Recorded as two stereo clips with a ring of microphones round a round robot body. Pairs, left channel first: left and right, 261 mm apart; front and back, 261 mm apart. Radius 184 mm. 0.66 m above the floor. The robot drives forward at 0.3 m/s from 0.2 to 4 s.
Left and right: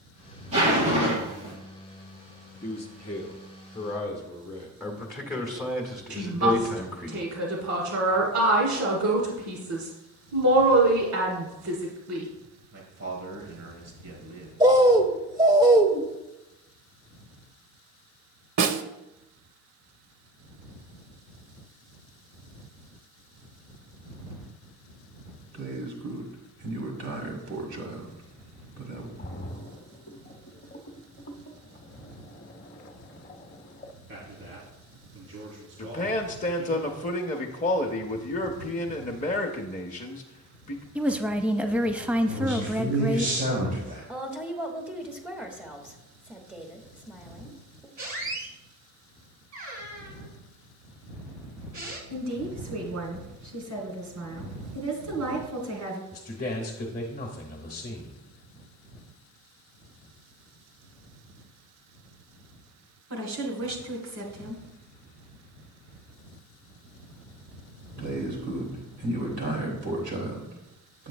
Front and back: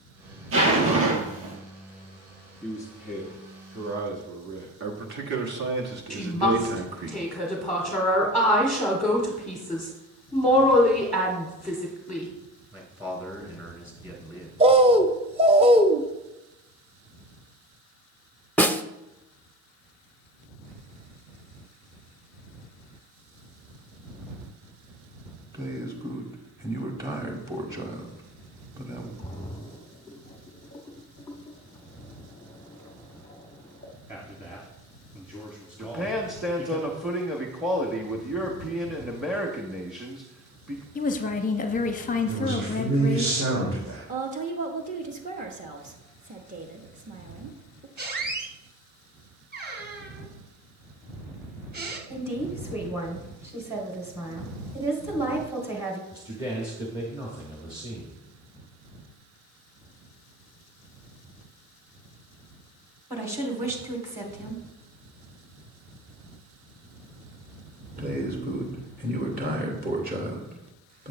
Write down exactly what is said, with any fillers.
He was pale. Her eyes were red. Our particular scientist is a daytime creature. Take her departure, or I shall go to pieces, morally and physically. My father in earnest yet lives. Oh! Oh! Day is good, and you are tired, poor child. But um, after that, when George was gone, Japan stands on a footing of equality with European and American nations. He was riding a very fine thoroughbred really grey. Sound. Well, I'll tell you what we'll do to square ourselves, said David, smiling. Indeed, sweet one, she said with a smile. It is delightful to have you. Mister Dennis could make nothing of the scene. But I should have wished to accept him. Day is good, and you are tired, poor child.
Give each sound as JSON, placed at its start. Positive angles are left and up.
{"t": 0.5, "sound": "a zipper", "azimuth_deg": -145, "distance_m": 4.0}
{"t": 2.6, "sound": "a man speaking", "azimuth_deg": 95, "distance_m": 0.8}
{"t": 4.8, "sound": "a man speaking", "azimuth_deg": 165, "distance_m": 1.2}
{"t": 6.1, "sound": "a woman speaking", "azimuth_deg": -90, "distance_m": 1.7}
{"t": 12.7, "sound": "a man speaking", "azimuth_deg": -95, "distance_m": 3.5}
{"t": 14.6, "sound": "a bird", "azimuth_deg": -140, "distance_m": 0.6}
{"t": 18.6, "sound": "a snare drum", "azimuth_deg": -85, "distance_m": 0.6}
{"t": 25.5, "sound": "a man speaking", "azimuth_deg": -105, "distance_m": 1.9}
{"t": 29.2, "sound": "a splash", "azimuth_deg": 65, "distance_m": 0.7}
{"t": 34.1, "sound": "a man speaking", "azimuth_deg": -95, "distance_m": 1.8}
{"t": 35.8, "sound": "a man speaking", "azimuth_deg": 95, "distance_m": 0.6}
{"t": 41.0, "sound": "a woman speaking", "azimuth_deg": -10, "distance_m": 0.5}
{"t": 42.3, "sound": "a man speaking", "azimuth_deg": -145, "distance_m": 2.5}
{"t": 44.1, "sound": "a woman speaking", "azimuth_deg": 180, "distance_m": 0.9}
{"t": 48.0, "sound": "a squeak", "azimuth_deg": -130, "distance_m": 1.5}
{"t": 52.1, "sound": "a woman speaking", "azimuth_deg": -100, "distance_m": 3.0}
{"t": 56.1, "sound": "a man speaking", "azimuth_deg": 110, "distance_m": 1.0}
{"t": 63.1, "sound": "a woman speaking", "azimuth_deg": -100, "distance_m": 2.5}
{"t": 68.0, "sound": "a man speaking", "azimuth_deg": -130, "distance_m": 2.5}